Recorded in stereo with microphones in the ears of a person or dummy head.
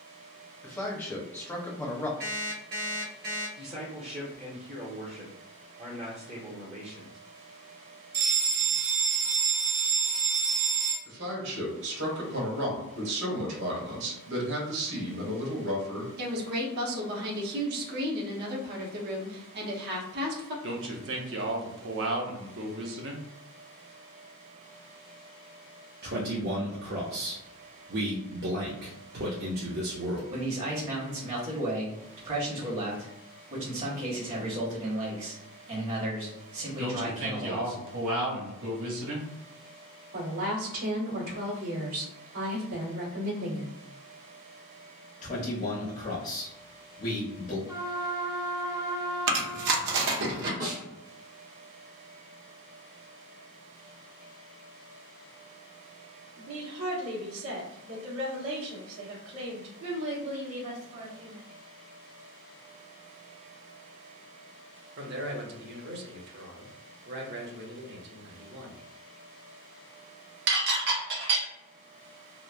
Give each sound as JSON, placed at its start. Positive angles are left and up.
{"t": 0.6, "sound": "a man speaking", "side_deg": 10, "distance_m": 0.7}
{"t": 2.2, "sound": "an alarm clock", "side_deg": -15, "distance_m": 0.8}
{"t": 3.6, "sound": "a man speaking", "side_deg": -35, "distance_m": 0.8}
{"t": 8.1, "sound": "a fire alarm", "side_deg": -45, "distance_m": 1.0}
{"t": 11.1, "sound": "a man speaking", "side_deg": -60, "distance_m": 1.3}
{"t": 16.2, "sound": "a woman speaking", "side_deg": -55, "distance_m": 0.7}
{"t": 20.6, "sound": "a man speaking", "side_deg": -60, "distance_m": 0.6}
{"t": 26.0, "sound": "a man speaking", "side_deg": -50, "distance_m": 0.5}
{"t": 30.3, "sound": "a man speaking", "side_deg": -40, "distance_m": 1.1}
{"t": 36.8, "sound": "a man speaking", "side_deg": -75, "distance_m": 1.6}
{"t": 40.1, "sound": "a woman speaking", "side_deg": -80, "distance_m": 1.3}
{"t": 45.2, "sound": "a man speaking", "side_deg": 40, "distance_m": 1.0}
{"t": 47.7, "sound": "a trumpet", "side_deg": -20, "distance_m": 1.0}
{"t": 49.3, "sound": "chewing", "side_deg": -65, "distance_m": 0.9}
{"t": 50.6, "sound": "a snare drum", "side_deg": -45, "distance_m": 1.3}
{"t": 56.4, "sound": "a woman speaking", "side_deg": -65, "distance_m": 1.0}
{"t": 59.8, "sound": "a woman speaking", "side_deg": -55, "distance_m": 1.0}
{"t": 65.0, "sound": "a man speaking", "side_deg": -55, "distance_m": 0.8}
{"t": 70.5, "sound": "dishes clattering", "side_deg": -45, "distance_m": 0.6}